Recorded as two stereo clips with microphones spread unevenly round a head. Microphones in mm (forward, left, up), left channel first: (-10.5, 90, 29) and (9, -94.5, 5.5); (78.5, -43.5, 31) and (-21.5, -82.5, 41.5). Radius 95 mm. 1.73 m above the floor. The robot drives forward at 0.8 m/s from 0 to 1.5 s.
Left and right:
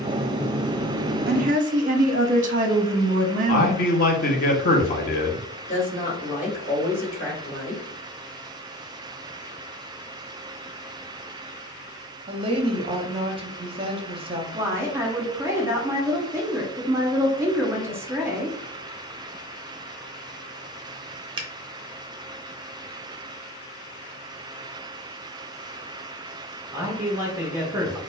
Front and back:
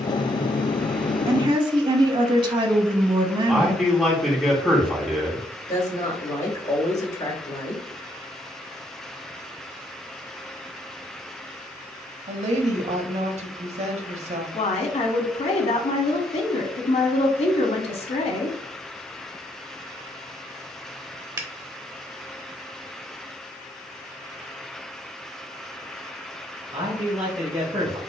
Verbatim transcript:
And has he any other title than Lord I'd be Lambeth? likely to get hurt if I did. Does not like always attract like? A lady ought not to present herself. Why, I would pray about my little finger if my little finger went astray. I'd be likely to get hurt if I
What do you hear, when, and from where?
1.3 s a woman speaking: 115° right, 0.6 m; by 3.8 s 135° right, 0.7 m
3.5 s a man speaking: 105° left, 0.8 m
5.7 s a woman speaking: 50° left, 1.9 m
12.3 s a woman speaking: 150° right, 0.7 m
14.5 s a woman speaking: 5° right, 0.9 m
21.4 s a finger snap: 150° right, 0.6 m
26.7 s a man speaking: 165° right, 0.8 m